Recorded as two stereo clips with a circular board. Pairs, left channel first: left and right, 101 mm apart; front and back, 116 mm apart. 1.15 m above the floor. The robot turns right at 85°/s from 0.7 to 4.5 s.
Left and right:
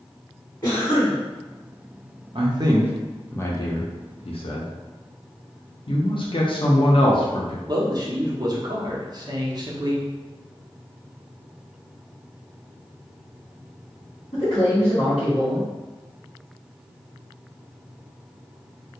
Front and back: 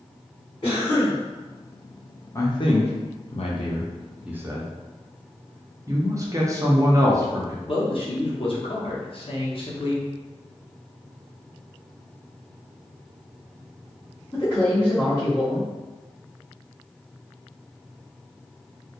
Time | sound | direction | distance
0.6 | a cough | 35° left | 1.6 m
2.4 | a man speaking | 65° right | 0.6 m
7.7 | a man speaking | 40° right | 0.7 m
14.3 | a man speaking | 60° left | 1.0 m